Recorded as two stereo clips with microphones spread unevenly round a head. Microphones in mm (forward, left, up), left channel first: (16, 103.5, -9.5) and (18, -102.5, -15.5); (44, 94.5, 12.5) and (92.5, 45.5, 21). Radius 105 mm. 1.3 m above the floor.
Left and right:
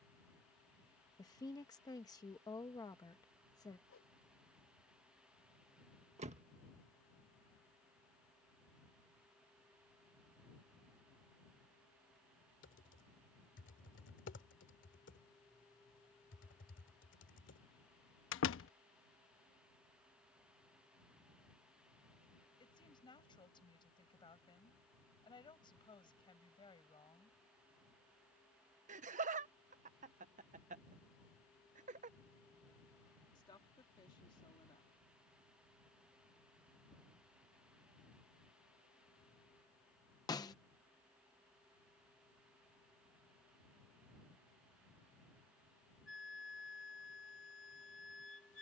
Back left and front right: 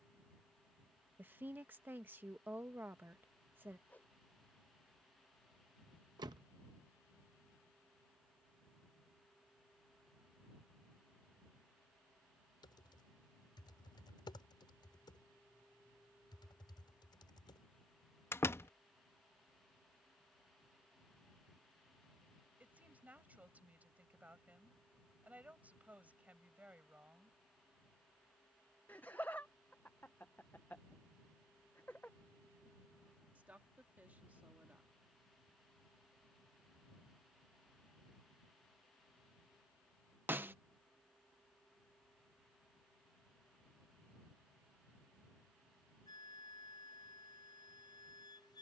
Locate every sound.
1.2 s a woman speaking: 20° left
3.9 s a whoosh: 70° left
6.2 s a door slam: 30° right
12.6 s typing on a keyboard: 125° left
18.3 s a door slam: 80° left
22.6 s a woman speaking: 20° left
28.9 s laughter: 145° right
33.4 s a woman speaking: 20° left
40.3 s a snare drum: 20° left
46.1 s a flute: 125° left